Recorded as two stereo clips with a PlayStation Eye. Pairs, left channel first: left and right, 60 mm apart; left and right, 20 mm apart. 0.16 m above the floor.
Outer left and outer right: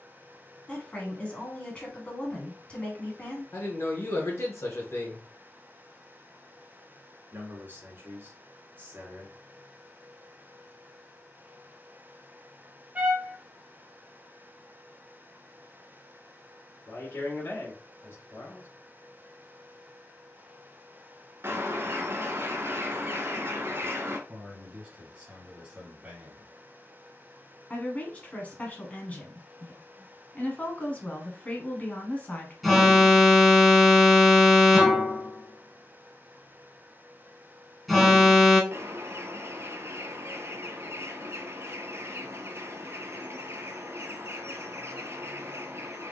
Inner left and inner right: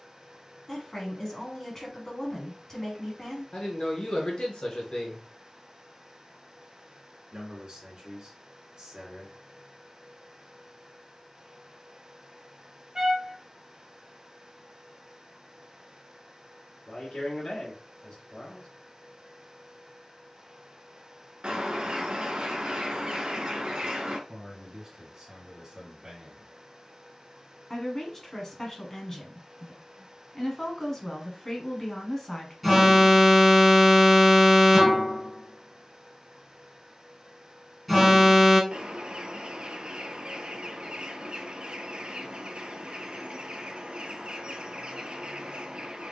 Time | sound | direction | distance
0.7 | a woman speaking | 25° left (ahead or behind) | 1.3 m
3.5 | a man speaking | 55° left (ahead or behind) | 1.8 m
7.3 | a man speaking | 40° right (ahead or behind) | 1.9 m
12.9 | a trumpet | 25° right (ahead or behind) | 1.6 m
16.9 | a man speaking | 45° left (ahead or behind) | 2 m
21.4 | a bird | 45° right (ahead or behind) | 0.7 m
24.3 | a man speaking | 20° right (ahead or behind) | 1.2 m
27.7 | a woman speaking | 25° left (ahead or behind) | 1.1 m
32.6 | an alarm | centre (ahead or behind) | 0.9 m
38.7 | a bird | 55° right (ahead or behind) | 0.5 m